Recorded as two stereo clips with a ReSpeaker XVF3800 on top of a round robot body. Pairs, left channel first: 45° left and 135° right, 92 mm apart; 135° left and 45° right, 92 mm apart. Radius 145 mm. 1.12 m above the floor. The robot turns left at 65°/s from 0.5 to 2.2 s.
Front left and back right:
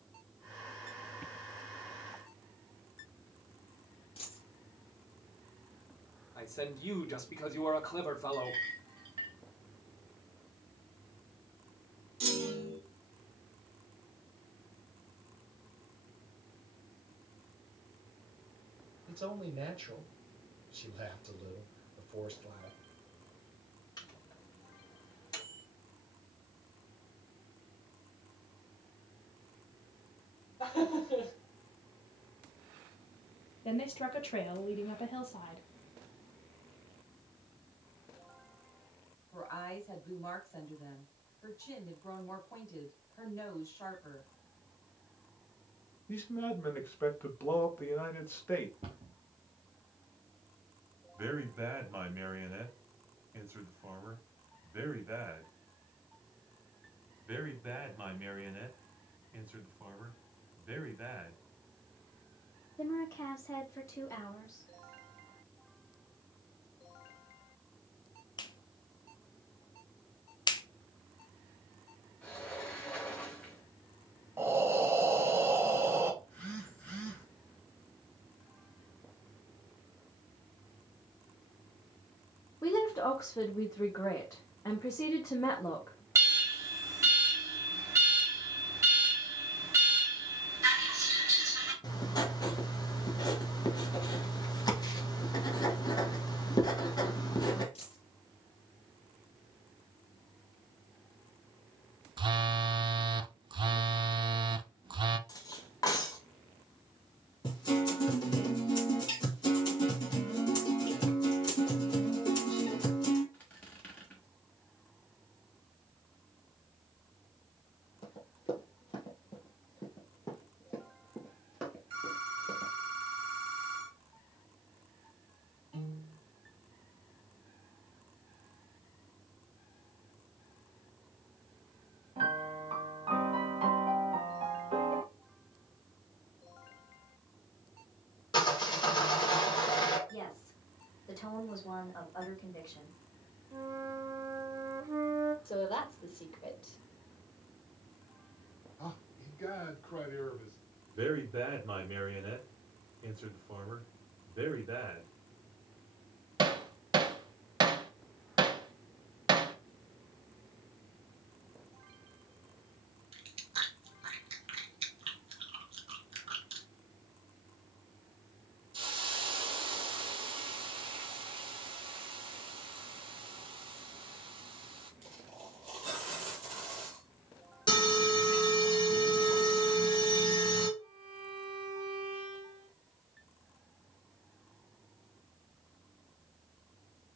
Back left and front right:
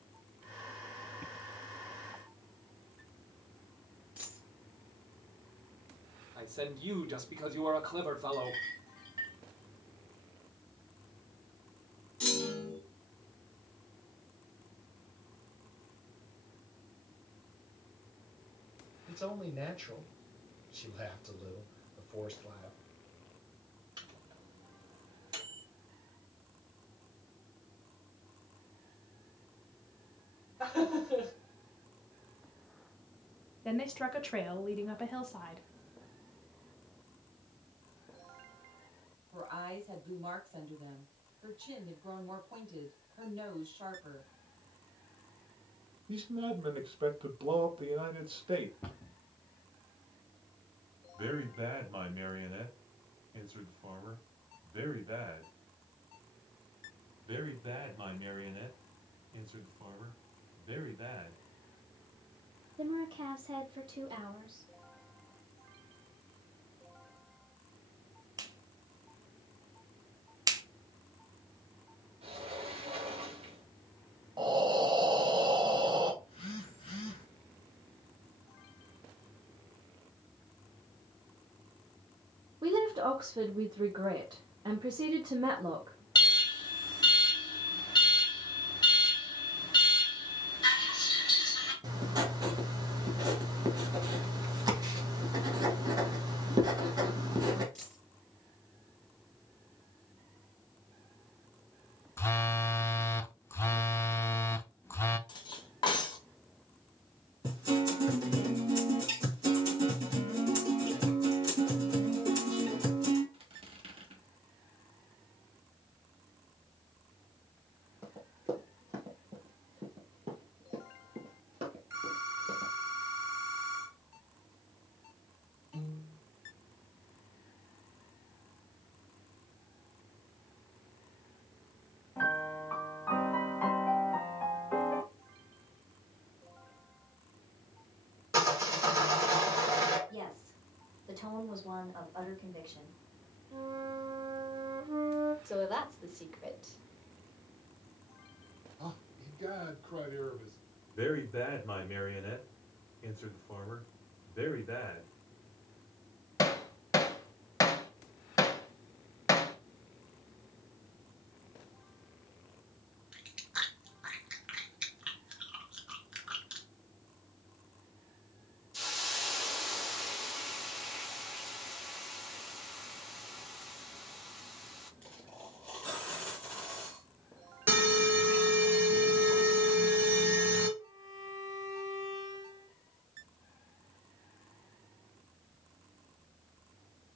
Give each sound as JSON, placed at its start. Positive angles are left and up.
{"t": 4.2, "sound": "a dropped coin", "azimuth_deg": 30, "distance_m": 2.0}
{"t": 6.3, "sound": "a man speaking", "azimuth_deg": -10, "distance_m": 1.9}
{"t": 8.3, "sound": "a clink", "azimuth_deg": -95, "distance_m": 1.6}
{"t": 12.2, "sound": "a clunk", "azimuth_deg": -145, "distance_m": 1.5}
{"t": 19.1, "sound": "a man speaking", "azimuth_deg": -125, "distance_m": 2.5}
{"t": 24.0, "sound": "a microwave", "azimuth_deg": 0, "distance_m": 2.5}
{"t": 30.6, "sound": "laughter", "azimuth_deg": 40, "distance_m": 3.0}
{"t": 33.6, "sound": "a woman speaking", "azimuth_deg": 50, "distance_m": 1.2}
{"t": 39.3, "sound": "a woman speaking", "azimuth_deg": -10, "distance_m": 3.0}
{"t": 46.1, "sound": "a man speaking", "azimuth_deg": -20, "distance_m": 1.4}
{"t": 48.8, "sound": "a cupboard door", "azimuth_deg": -155, "distance_m": 0.7}
{"t": 51.2, "sound": "a man speaking", "azimuth_deg": -75, "distance_m": 1.8}
{"t": 57.2, "sound": "a man speaking", "azimuth_deg": -60, "distance_m": 1.9}
{"t": 62.8, "sound": "a woman speaking", "azimuth_deg": -15, "distance_m": 2.5}
{"t": 68.4, "sound": "a clap", "azimuth_deg": 5, "distance_m": 0.6}
{"t": 72.2, "sound": "a sliding door", "azimuth_deg": -30, "distance_m": 0.6}
{"t": 74.4, "sound": "breathing", "azimuth_deg": -75, "distance_m": 1.2}
{"t": 76.2, "sound": "a phone buzzing", "azimuth_deg": 120, "distance_m": 1.2}
{"t": 82.6, "sound": "a woman speaking", "azimuth_deg": -10, "distance_m": 1.3}
{"t": 86.2, "sound": "an alarm", "azimuth_deg": 170, "distance_m": 2.5}
{"t": 91.8, "sound": "writing", "azimuth_deg": 0, "distance_m": 1.3}
{"t": 97.8, "sound": "a dropped coin", "azimuth_deg": 50, "distance_m": 3.0}
{"t": 102.2, "sound": "a phone buzzing", "azimuth_deg": -165, "distance_m": 0.5}
{"t": 105.3, "sound": "cutlery clinking", "azimuth_deg": 95, "distance_m": 0.6}
{"t": 107.4, "sound": "a guitar", "azimuth_deg": 0, "distance_m": 2.5}
{"t": 113.3, "sound": "a squeak", "azimuth_deg": -25, "distance_m": 1.8}
{"t": 118.0, "sound": "running footsteps", "azimuth_deg": 20, "distance_m": 2.5}
{"t": 121.9, "sound": "a phone ringing", "azimuth_deg": -110, "distance_m": 1.8}
{"t": 125.7, "sound": "a piano", "azimuth_deg": -130, "distance_m": 1.2}
{"t": 132.2, "sound": "a piano", "azimuth_deg": -155, "distance_m": 1.1}
{"t": 138.3, "sound": "sawing", "azimuth_deg": 5, "distance_m": 2.5}
{"t": 140.1, "sound": "a woman speaking", "azimuth_deg": -10, "distance_m": 3.0}
{"t": 143.5, "sound": "a flute", "azimuth_deg": -80, "distance_m": 0.7}
{"t": 145.4, "sound": "a woman speaking", "azimuth_deg": 40, "distance_m": 2.5}
{"t": 148.8, "sound": "a man speaking", "azimuth_deg": -20, "distance_m": 3.0}
{"t": 150.9, "sound": "a man speaking", "azimuth_deg": -165, "distance_m": 2.0}
{"t": 156.4, "sound": "hammering", "azimuth_deg": -170, "distance_m": 0.9}
{"t": 163.1, "sound": "chewing", "azimuth_deg": -125, "distance_m": 1.3}
{"t": 168.7, "sound": "a hiss", "azimuth_deg": -135, "distance_m": 1.2}
{"t": 175.0, "sound": "a dropped coin", "azimuth_deg": -150, "distance_m": 2.0}
{"t": 177.7, "sound": "an alarm", "azimuth_deg": 20, "distance_m": 3.0}
{"t": 180.8, "sound": "a violin", "azimuth_deg": -100, "distance_m": 1.7}